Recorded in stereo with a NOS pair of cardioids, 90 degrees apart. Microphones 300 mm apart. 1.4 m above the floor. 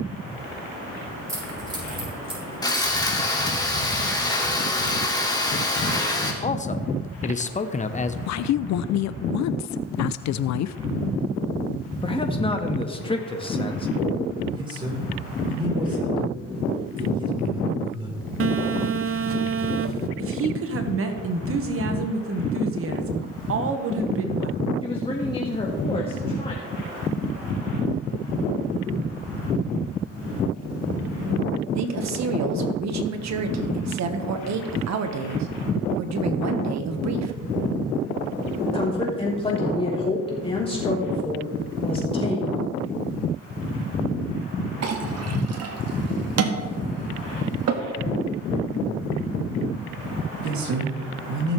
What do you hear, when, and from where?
1.3 s keys jangling: 10° right, 5.5 m; by 2.9 s 25° right, 6 m
2.6 s sawing: 15° left, 2.5 m
6.4 s a man speaking: 25° left, 0.9 m
8.3 s a woman speaking: 65° left, 0.6 m
12.0 s a man speaking: 15° left, 1.6 m
14.5 s a man speaking: 15° right, 4 m
18.4 s a phone buzzing: 45° right, 0.7 m
20.2 s a woman speaking: 50° right, 1.5 m
24.8 s a woman speaking: 20° left, 1.7 m
31.8 s a woman speaking: 65° right, 1.5 m
38.6 s a woman speaking: 20° left, 4 m
44.8 s a clink: 55° right, 1.8 m
50.4 s a man speaking: 65° right, 3 m